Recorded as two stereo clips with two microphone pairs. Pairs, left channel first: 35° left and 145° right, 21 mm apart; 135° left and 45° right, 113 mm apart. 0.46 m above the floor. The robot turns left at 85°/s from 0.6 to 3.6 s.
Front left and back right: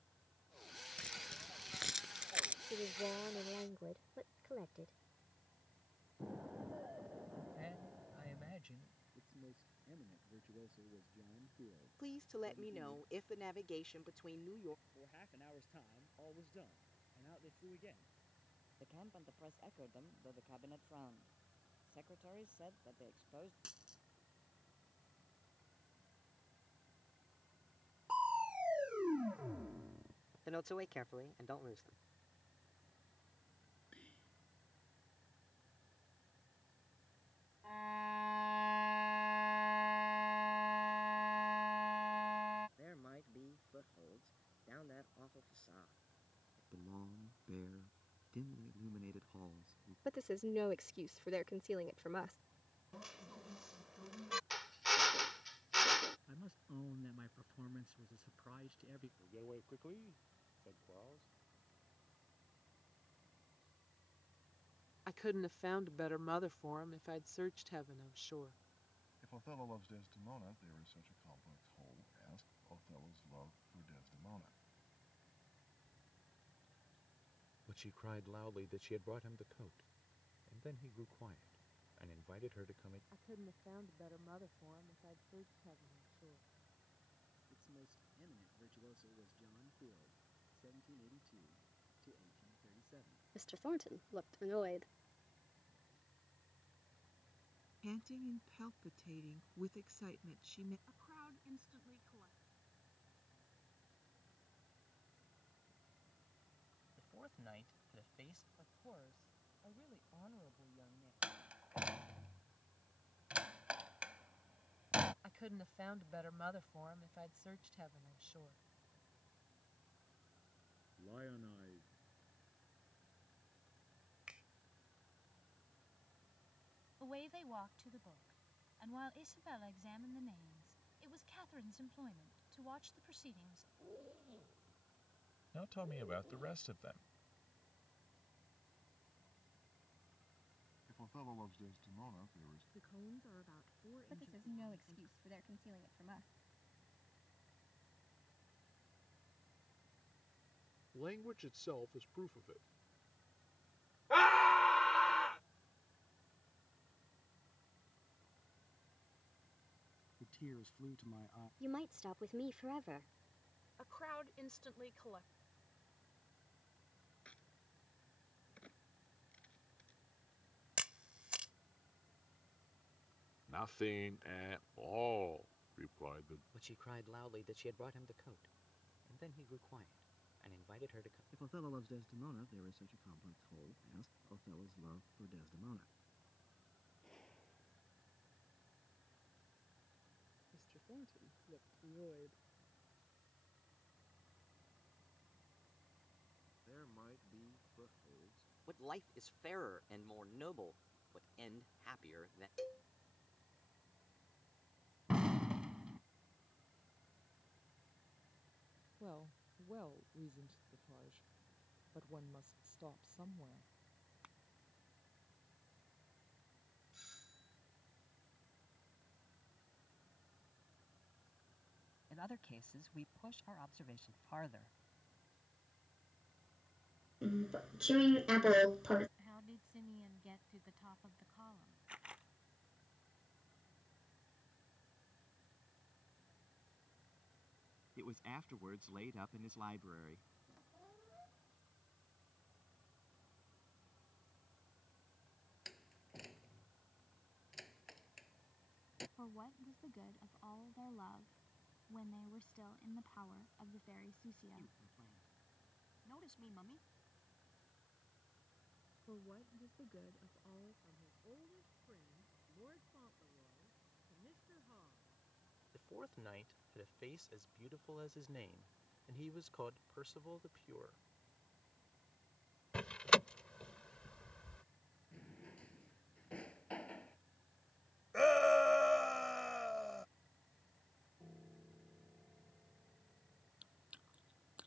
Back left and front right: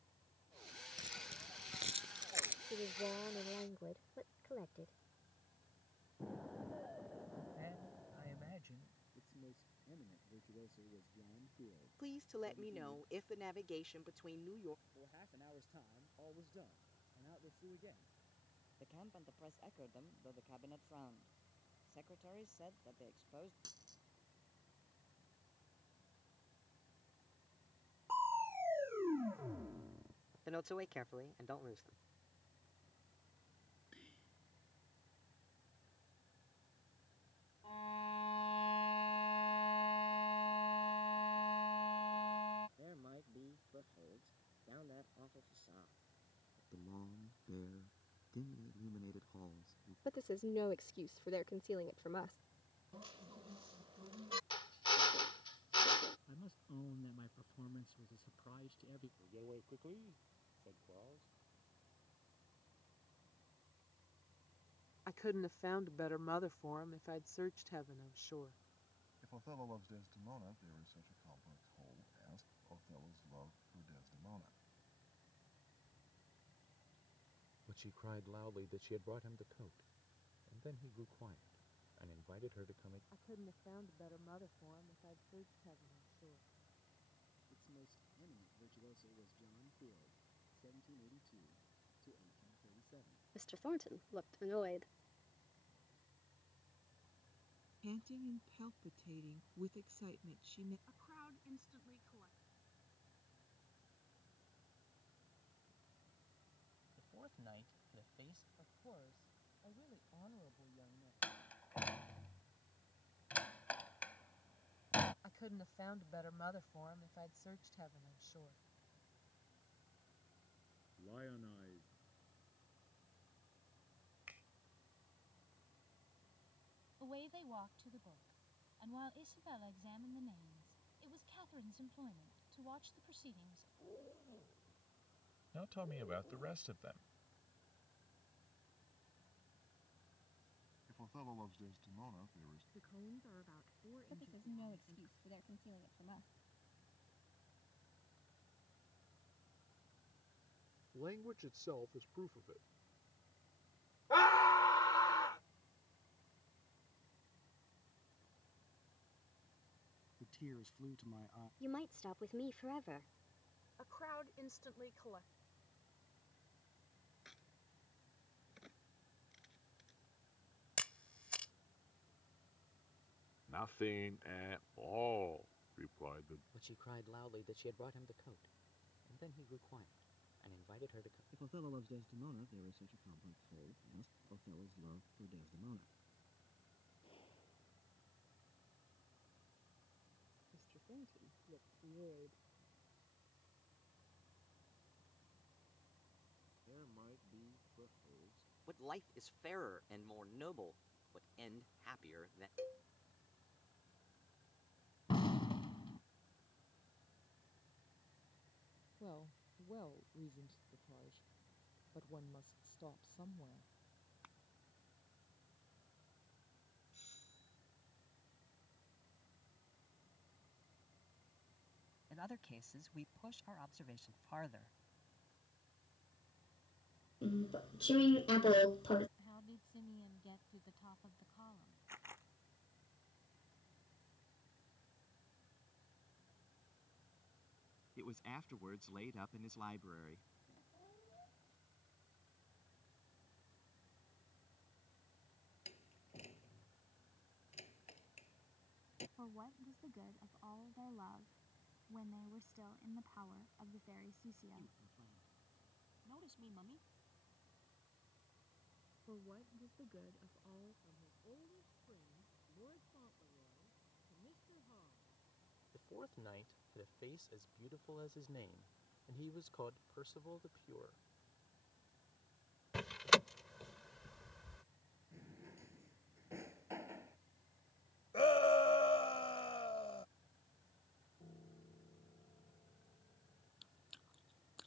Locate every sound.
1.0 s keys jangling: 5° left; by 2.5 s 125° right
2.6 s a woman speaking: 80° right; by 5.0 s 160° right
6.2 s an explosion: 135° right
7.5 s a man speaking: 110° right
9.2 s a man speaking: 165° right
12.0 s a woman speaking: 35° left
14.8 s a man speaking: 10° left
18.8 s a man speaking: 130° right
23.6 s a dropped coin: 100° right
28.1 s crushing: 120° right
30.5 s a man speaking: 25° left
33.9 s whispering: 50° left
37.6 s a violin: 160° left
42.8 s a man speaking: 10° right
46.7 s a man speaking: 175° right
50.0 s a woman speaking: 160° left
52.9 s a chime: 85° right
54.5 s a drill: 120° left
56.3 s a man speaking: 175° left
59.2 s a man speaking: 20° right
65.1 s a woman speaking: 120° left
69.2 s a man speaking: 10° left
75.8 s a bird: 135° left
77.7 s a man speaking: 80° right
83.1 s a woman speaking: 160° right
87.5 s a man speaking: 175° left
93.3 s a woman speaking: 155° right
97.8 s a woman speaking: 80° right
100.9 s a woman speaking: 130° right
107.0 s a man speaking: 85° right
108.6 s a woman speaking: 90° left
111.2 s a door slam: 150° right
115.2 s a woman speaking: 175° right
121.0 s a man speaking: 140° right
124.3 s a finger snap: 120° right
127.0 s a woman speaking: 85° right
133.8 s a zipper: 160° right
135.5 s a man speaking: 30° left
140.9 s a man speaking: 40° left
142.7 s a woman speaking: 55° left
144.1 s a woman speaking: 160° left
150.9 s a man speaking: 30° right
154.1 s a scream: 90° left
160.2 s a man speaking: 50° left
161.6 s a woman speaking: 150° right
163.8 s a woman speaking: 75° left
167.2 s a crack: 40° left
170.8 s a camera shutter: 150° right
173.5 s a man speaking: 80° left
176.5 s a man speaking: 125° left
181.3 s a man speaking: 70° right
187.0 s a gunshot: 95° left
190.5 s a woman speaking: 45° right
196.7 s a man speaking: 20° right
198.7 s a man speaking: 40° left
202.6 s a cowbell: 15° right
205.1 s an explosion: 175° left
209.0 s a woman speaking: straight behind
214.2 s crushing: 125° right
216.9 s a doorbell: 140° left
222.1 s a man speaking: 40° left
227.2 s chewing: 170° left
229.2 s a woman speaking: 175° left
231.9 s a camera shutter: 115° right
238.0 s a man speaking: 145° right
240.5 s a squeak: 145° left
245.7 s a door slam: 120° left
249.2 s a woman speaking: 20° left
254.6 s a man speaking: 20° right
259.1 s a woman speaking: 30° left
260.8 s a woman speaking: 170° left
265.7 s a man speaking: 150° left
272.7 s a door slam: 45° left
275.1 s a drawer: 15° left
278.1 s a shout: 110° left
281.2 s a piano: 140° left
283.6 s chewing: 140° right